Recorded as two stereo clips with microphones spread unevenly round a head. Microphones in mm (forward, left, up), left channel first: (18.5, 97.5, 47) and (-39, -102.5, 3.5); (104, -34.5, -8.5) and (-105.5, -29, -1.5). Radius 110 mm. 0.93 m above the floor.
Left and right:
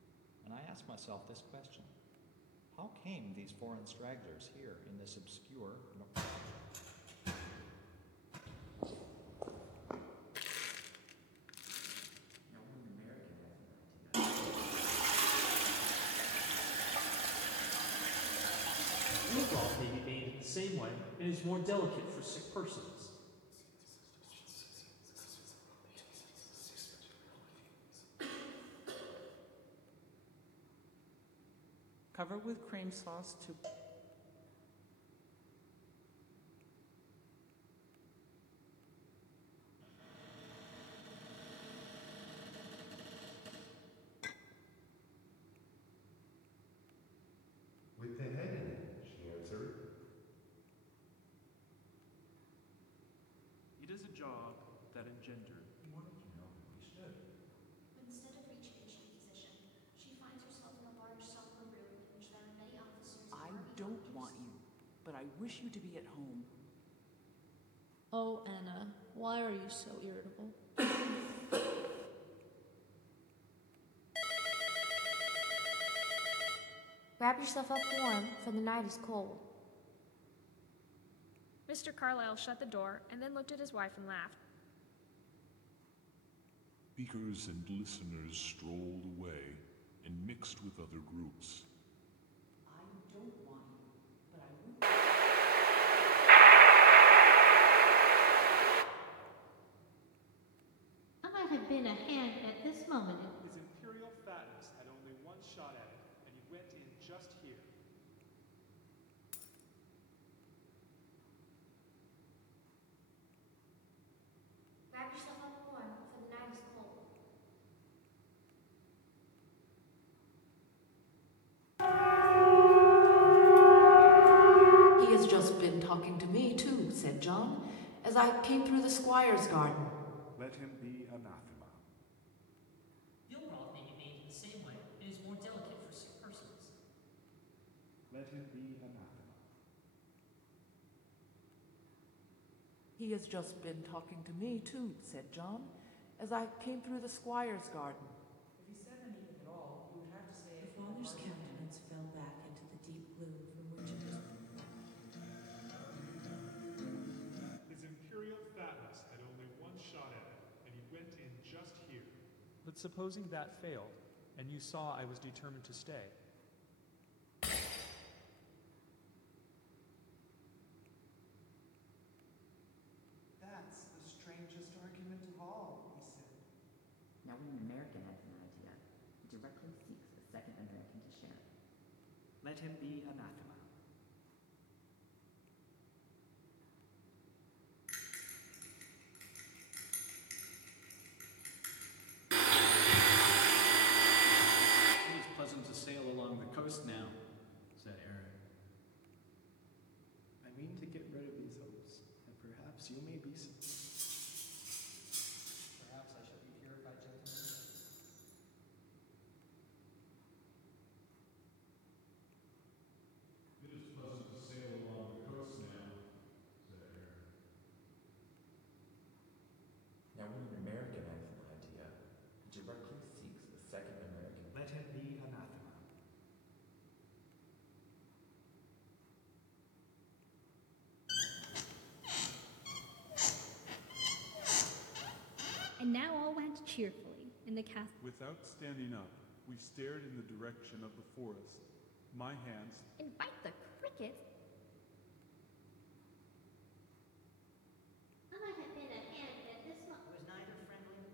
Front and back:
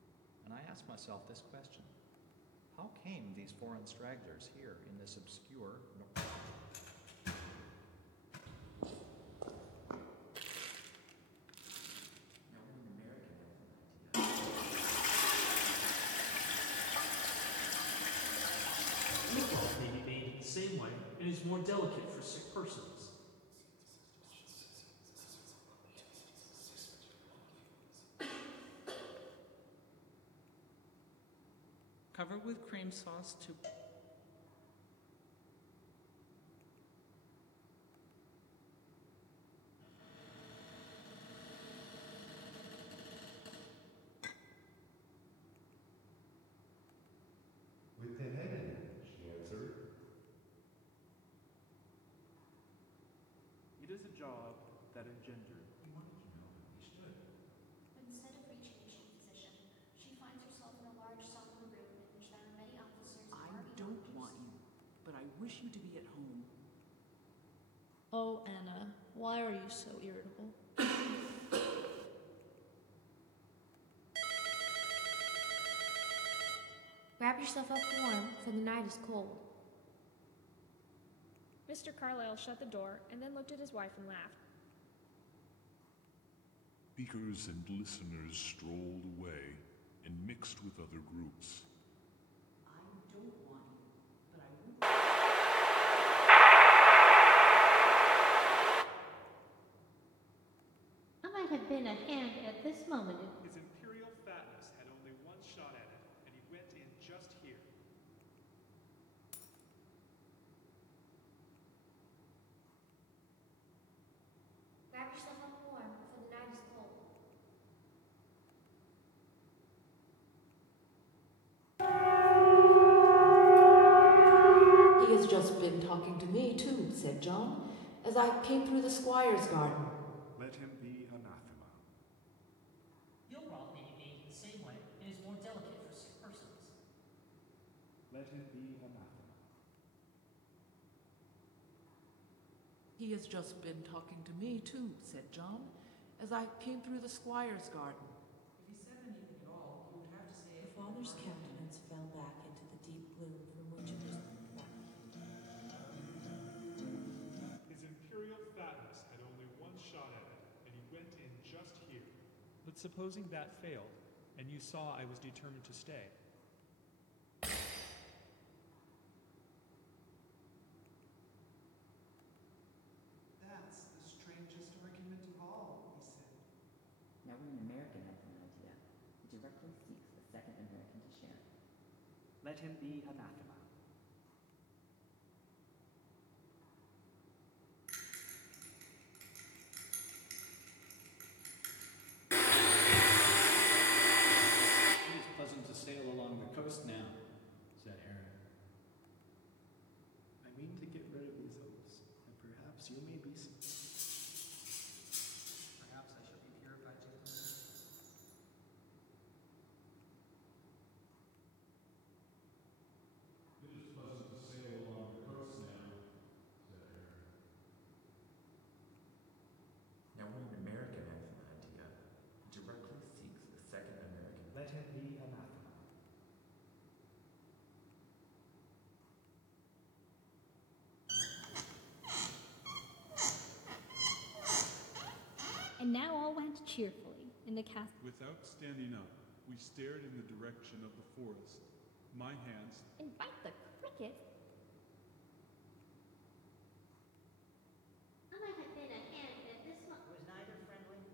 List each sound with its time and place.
0.4 s a man speaking: 145° right, 1.4 m
6.2 s a door slam: 40° right, 5 m
8.5 s footsteps: 170° right, 1.8 m; by 10.0 s 165° left, 2.5 m
10.3 s crushing: 115° left, 0.9 m
12.5 s a man speaking: 140° right, 9 m
14.1 s a toilet flushing: 50° right, 2 m
19.3 s a man speaking: 10° right, 2 m
23.5 s whispering: 115° left, 3.5 m
28.2 s a cough: 85° right, 2.5 m
32.1 s a woman speaking: 30° right, 1.0 m
33.6 s a cowbell: 35° right, 2 m
39.8 s a cupboard door: 45° right, 7 m
44.2 s a clink: 35° left, 0.7 m
48.0 s a man speaking: 125° left, 5 m
53.8 s a woman speaking: 80° left, 1.6 m
55.8 s a man speaking: 5° right, 4.5 m
58.0 s a woman speaking: 85° right, 7.5 m
63.3 s a woman speaking: 170° left, 1.6 m
68.1 s a woman speaking: 55° right, 1.0 m
70.8 s a cough: straight behind, 1.5 m
74.2 s a ringtone: 155° left, 2 m
77.2 s a woman speaking: 155° left, 1.0 m
81.7 s a woman speaking: 50° left, 0.5 m
87.0 s a man speaking: 50° right, 0.8 m
92.7 s a woman speaking: 160° right, 7 m
94.8 s an explosion: 95° right, 0.9 m
101.2 s a woman speaking: 90° left, 1.3 m
103.4 s a man speaking: 40° right, 2.5 m
109.3 s a dropped coin: 60° left, 1.3 m
114.9 s a woman speaking: 135° right, 5.5 m
121.8 s a siren: 50° left, 3.5 m; by 124.9 s 90° left, 4.5 m
125.0 s a woman speaking: 65° left, 2 m
130.4 s a man speaking: straight behind, 1.8 m
133.3 s a man speaking: 90° left, 7 m
138.1 s a man speaking: 55° right, 1.8 m
143.0 s a woman speaking: 160° left, 1.3 m
148.6 s a woman speaking: 175° left, 5 m
150.6 s a woman speaking: 60° right, 3.5 m
153.8 s a guitar: 55° left, 1.1 m
157.7 s a man speaking: 55° right, 3 m
162.6 s a man speaking: straight ahead, 0.8 m
167.4 s breaking glass: 95° left, 9 m
173.4 s a woman speaking: 155° left, 5 m
177.2 s a man speaking: 50° left, 1.5 m
182.4 s a man speaking: 95° left, 2.0 m
187.9 s a bell: 170° left, 6.5 m
192.3 s a blender: 80° right, 2 m
195.1 s a man speaking: 55° left, 2.5 m
200.4 s a man speaking: 30° left, 2.5 m
203.6 s cutlery clinking: 35° right, 6 m
205.8 s a man speaking: 15° left, 4 m
207.3 s a bell: 160° left, 6.5 m
213.6 s a man speaking: 115° left, 8.5 m
220.1 s a man speaking: 170° right, 5 m
224.5 s a man speaking: 70° left, 4 m
231.1 s a squeak: 105° left, 1.2 m
235.8 s a woman speaking: 65° right, 0.5 m
238.0 s a man speaking: 160° left, 1.0 m
243.0 s a woman speaking: 115° left, 0.9 m
248.3 s a woman speaking: 50° right, 2.5 m
250.1 s a man speaking: 85° left, 4 m